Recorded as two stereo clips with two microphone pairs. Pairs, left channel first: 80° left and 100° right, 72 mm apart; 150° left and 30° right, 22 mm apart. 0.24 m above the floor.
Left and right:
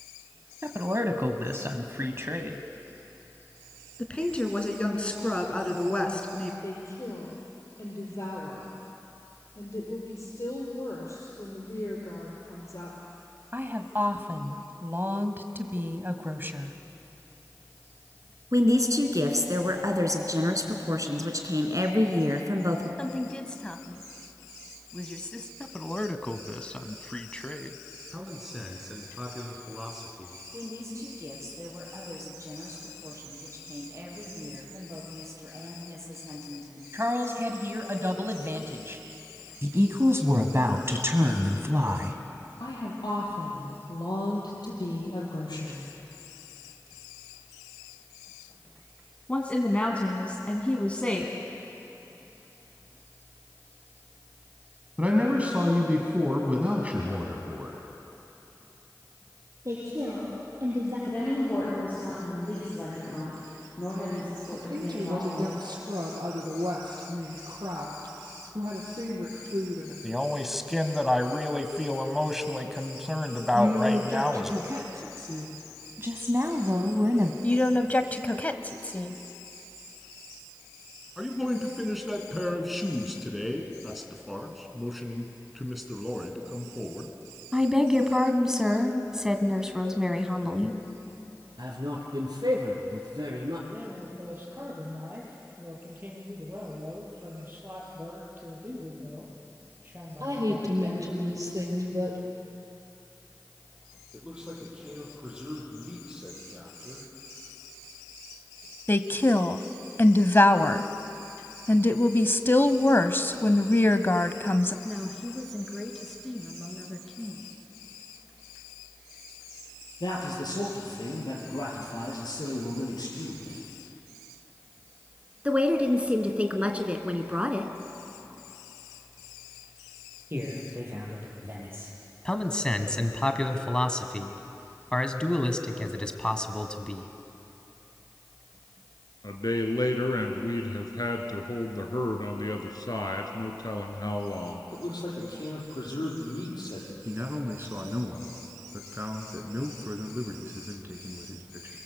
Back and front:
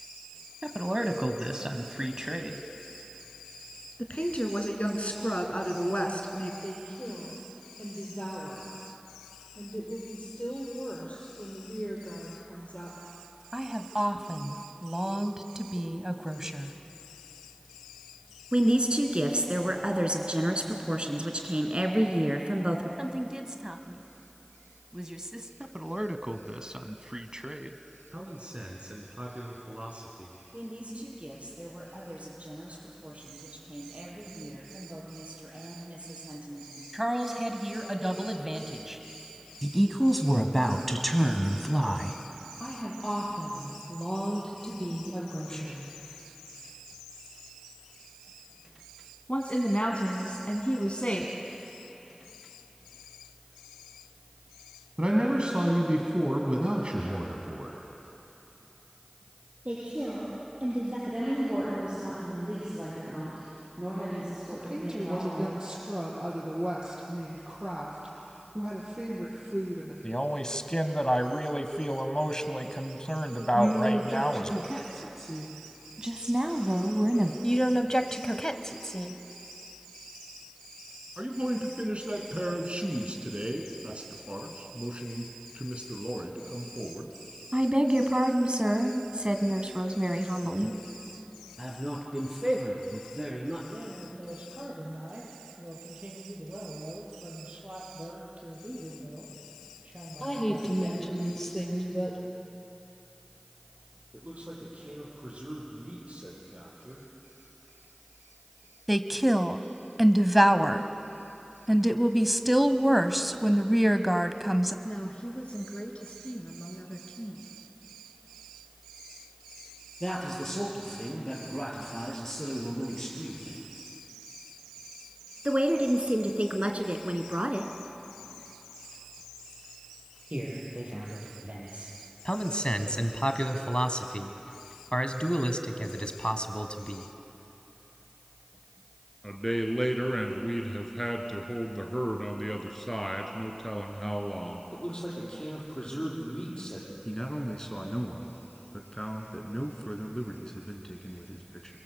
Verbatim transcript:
I have an article of this on free trade. The painter was a young scrub out of the West named They Kill and Devour. And it will be still worse when the rear guard comes up. I have often longed to be a grocer. Between these two gifts, there were others of generous proportions which came every year from both of them. Something did stop me. Was your sister? I have an article of this on free trade. Common sense and popular philosophy. Between these two gifts, there were others of generous proportions which came every year from both Mister and Missus Huntington. Charles had here a double advantage. The eagles were about to turn and fly. I have often longed to be a grocer. Once in the mountains, and he was safe. But I never saw you before without your mortar. They killed and defended any border was not in the least like a hunt, nor had his Painter was a young scrub out of the West named Kraft, who had a favorite food. The only skin that I really feel emotionally concerned about you right now is coquettes, it seems. Just now, though, we're in a... You don't object to coquettes, it seems. Are you going to finish that pair of shoes today? asked Defarge, motioning to Mister Lorry to come forward. I beg your pardon, sir, said Nurse Rosemary humbly. I have not been favored with very much. Nurse Carbonite will continue the railroad from Swatburg to Louisville. I hate to mention these things, but... It looks like a can of preserved meat, said the doctor. They kill and devour. And it will be still worse when the rear guard comes up. Now he was in great esteem among other kings. That is the sort of thing that gratifies a silver extremely. The waiter didn't seem to think much of it when he brought it. Here they found it in Venice. Common sense and popular philosophy are as dualistic as it is possible to be. A day later, and we'd have had to hold the herd on the other side, no telling how long. It looks like a can of preserved meat, said he. He not only saw no one, but found that no further liberties had been taken with his bishop.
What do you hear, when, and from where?
0.6 s a man speaking: 75° right, 1.4 m
4.0 s a woman speaking: 155° left, 3 m
6.6 s a woman speaking: 120° left, 5 m
13.5 s a woman speaking: 85° right, 1.6 m
18.5 s a woman speaking: 70° right, 2.5 m
23.0 s a woman speaking: 10° left, 1.7 m
25.6 s a man speaking: 10° left, 1.4 m
28.1 s a man speaking: 15° right, 2.5 m
30.5 s a woman speaking: 50° right, 7.5 m
36.9 s a man speaking: 100° right, 1.9 m
39.6 s a woman speaking: 130° right, 1.8 m
42.6 s a woman speaking: 85° left, 8 m
49.3 s a woman speaking: 150° left, 1.9 m
55.0 s a man speaking: 35° right, 2.5 m
59.6 s a woman speaking: 55° right, 8.5 m
61.1 s a woman speaking: 20° left, 6.5 m
64.5 s a woman speaking: 85° right, 5 m
70.0 s a man speaking: 175° left, 1.7 m
73.5 s a woman speaking: 130° right, 2 m
76.0 s a woman speaking: 65° right, 1.4 m
77.4 s a woman speaking: 120° left, 1.2 m
81.2 s a man speaking: 10° right, 3 m
87.5 s a woman speaking: 20° right, 1.8 m
91.6 s a man speaking: 100° right, 3.5 m
93.7 s a man speaking: 40° right, 7 m
100.2 s a woman speaking: 135° right, 5.5 m
104.1 s a man speaking: 20° right, 8 m
108.9 s a woman speaking: 55° left, 1.1 m
114.8 s a woman speaking: 170° left, 4 m
120.0 s a man speaking: 75° left, 6 m
125.5 s a woman speaking: 30° right, 2.5 m
130.3 s a man speaking: 40° right, 7 m
132.2 s a man speaking: 155° left, 1.6 m
139.2 s a man speaking: 70° left, 3 m
144.7 s a man speaking: 90° left, 8 m
147.1 s a man speaking: 150° right, 3 m